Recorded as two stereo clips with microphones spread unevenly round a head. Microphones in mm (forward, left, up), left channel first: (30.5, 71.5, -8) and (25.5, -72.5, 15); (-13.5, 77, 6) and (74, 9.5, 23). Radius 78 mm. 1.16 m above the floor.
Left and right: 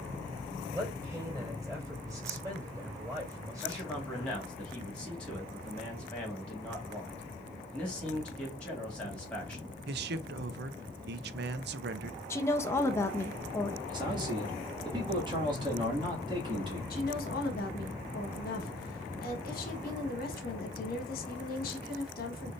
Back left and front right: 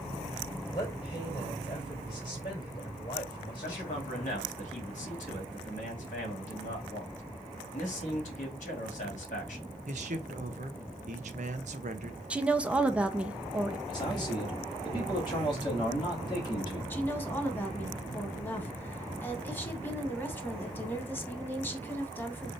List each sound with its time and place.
0.7 s a man speaking: 165° right, 2.5 m
3.6 s a man speaking: 170° left, 1.6 m
9.9 s a man speaking: 85° right, 0.5 m
12.3 s a woman speaking: 45° left, 0.6 m
13.9 s a man speaking: 155° right, 1.8 m
16.9 s a woman speaking: 70° left, 1.4 m